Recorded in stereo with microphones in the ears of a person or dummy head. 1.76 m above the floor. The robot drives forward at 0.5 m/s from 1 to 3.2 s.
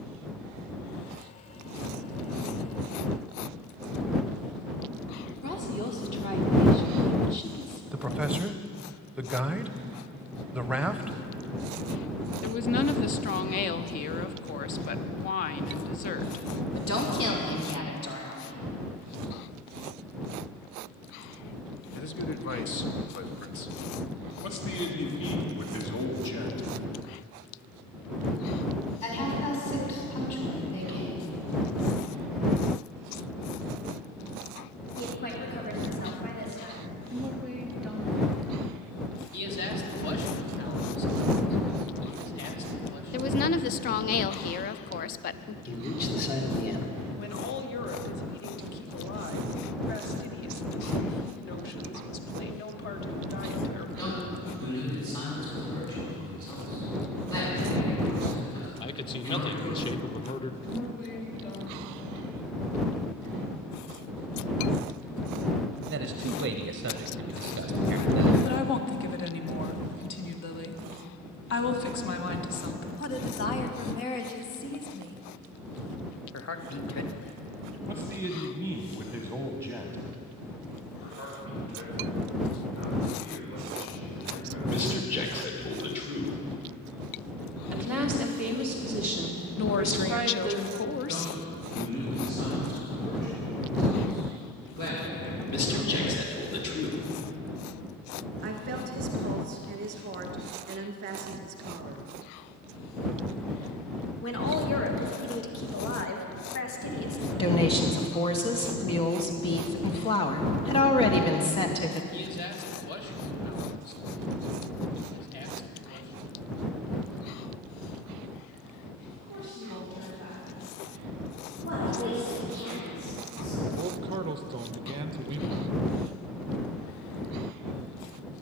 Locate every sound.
5.4 s a woman speaking: 45° left (ahead or behind), 1.2 m
7.9 s a man speaking: 5° right (ahead or behind), 0.8 m
12.4 s a woman speaking: 45° left (ahead or behind), 0.6 m
16.7 s a woman speaking: 80° left, 3 m
21.9 s a man speaking: 60° left (ahead or behind), 1.0 m
24.4 s a man speaking: 70° left (ahead or behind), 2.5 m
29.0 s a woman speaking: 40° left (ahead or behind), 5.5 m
35.0 s a woman speaking: 50° left (ahead or behind), 3 m
37.1 s a woman speaking: centre (ahead or behind), 1.0 m
39.3 s a man speaking: 60° left (ahead or behind), 2.5 m
43.1 s a woman speaking: 50° left (ahead or behind), 0.6 m
45.6 s a man speaking: 55° left (ahead or behind), 2 m
47.2 s a woman speaking: 60° left (ahead or behind), 1.5 m
54.0 s a man speaking: 25° left (ahead or behind), 6.5 m
58.8 s a man speaking: 30° left (ahead or behind), 0.8 m
60.6 s a woman speaking: 50° left (ahead or behind), 3.5 m
65.9 s a man speaking: 50° right (ahead or behind), 0.7 m
68.4 s a woman speaking: 60° left (ahead or behind), 1.4 m
73.0 s a woman speaking: 45° left (ahead or behind), 1.2 m
76.3 s a man speaking: 80° left, 1.1 m
77.9 s a man speaking: 10° left (ahead or behind), 1.2 m
81.0 s a man speaking: 75° left (ahead or behind), 5.5 m
84.7 s a man speaking: 40° left (ahead or behind), 1.8 m
87.7 s a woman speaking: 5° right (ahead or behind), 1.9 m
89.6 s a woman speaking: 65° left (ahead or behind), 0.6 m
91.1 s a man speaking: 60° left (ahead or behind), 3 m
95.5 s a man speaking: 60° left (ahead or behind), 3.5 m
98.4 s a woman speaking: 50° right (ahead or behind), 1.8 m
104.2 s a woman speaking: 70° left (ahead or behind), 1.6 m
107.4 s a woman speaking: 25° left (ahead or behind), 1.2 m
112.1 s a man speaking: 55° left (ahead or behind), 2 m
119.1 s a woman speaking: 85° left, 4 m
121.7 s a woman speaking: 65° left (ahead or behind), 4 m
123.8 s a man speaking: 25° right (ahead or behind), 0.6 m